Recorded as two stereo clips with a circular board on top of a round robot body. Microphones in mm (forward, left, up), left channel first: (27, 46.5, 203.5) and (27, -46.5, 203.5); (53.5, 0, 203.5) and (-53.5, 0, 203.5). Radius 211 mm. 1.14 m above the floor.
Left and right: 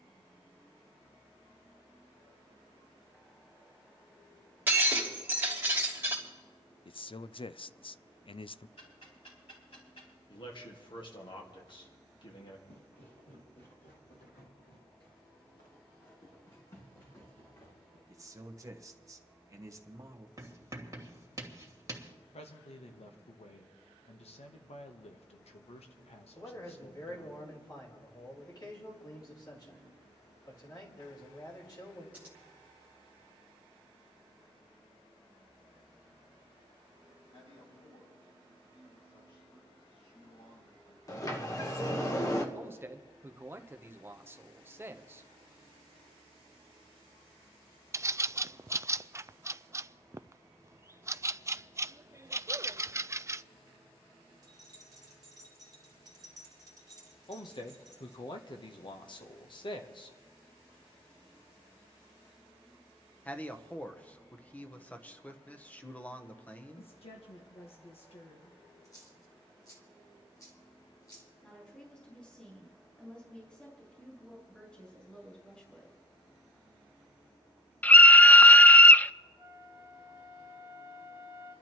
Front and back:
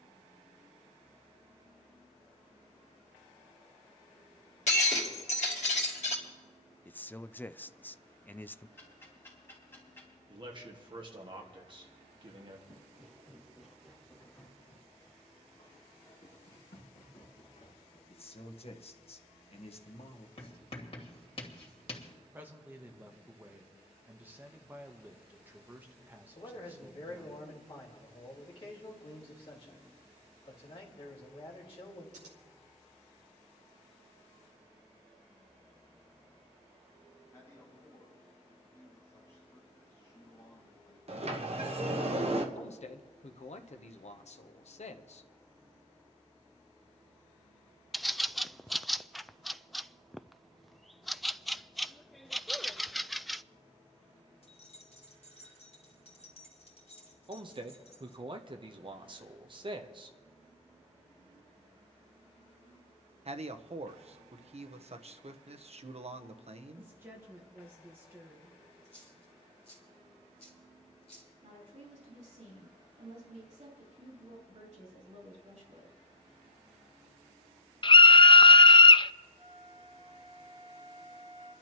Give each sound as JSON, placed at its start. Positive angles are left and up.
{"t": 4.7, "sound": "breaking glass", "azimuth_deg": -20, "distance_m": 2.0}
{"t": 6.8, "sound": "a man speaking", "azimuth_deg": 70, "distance_m": 0.5}
{"t": 8.8, "sound": "ticking", "azimuth_deg": 70, "distance_m": 5.0}
{"t": 10.3, "sound": "a man speaking", "azimuth_deg": 130, "distance_m": 1.9}
{"t": 12.7, "sound": "footsteps", "azimuth_deg": 120, "distance_m": 2.0}
{"t": 18.1, "sound": "a man speaking", "azimuth_deg": -30, "distance_m": 1.4}
{"t": 20.4, "sound": "writing", "azimuth_deg": -30, "distance_m": 2.5}
{"t": 22.3, "sound": "a man speaking", "azimuth_deg": 105, "distance_m": 1.1}
{"t": 26.4, "sound": "a man speaking", "azimuth_deg": 40, "distance_m": 4.0}
{"t": 32.1, "sound": "scissors", "azimuth_deg": -165, "distance_m": 0.9}
{"t": 37.3, "sound": "a man speaking", "azimuth_deg": 65, "distance_m": 8.5}
{"t": 41.1, "sound": "a sliding door", "azimuth_deg": 150, "distance_m": 1.2}
{"t": 42.5, "sound": "a man speaking", "azimuth_deg": -20, "distance_m": 1.0}
{"t": 47.9, "sound": "a bird", "azimuth_deg": -90, "distance_m": 0.6}
{"t": 54.4, "sound": "keys jangling", "azimuth_deg": -35, "distance_m": 2.0}
{"t": 57.3, "sound": "a man speaking", "azimuth_deg": 135, "distance_m": 0.9}
{"t": 63.2, "sound": "a man speaking", "azimuth_deg": 165, "distance_m": 1.1}
{"t": 66.8, "sound": "a woman speaking", "azimuth_deg": 110, "distance_m": 1.7}
{"t": 68.8, "sound": "a dropped coin", "azimuth_deg": 35, "distance_m": 1.2}
{"t": 71.4, "sound": "a woman speaking", "azimuth_deg": 170, "distance_m": 3.5}
{"t": 77.8, "sound": "a scream", "azimuth_deg": 20, "distance_m": 0.6}
{"t": 79.4, "sound": "a flute", "azimuth_deg": 125, "distance_m": 7.0}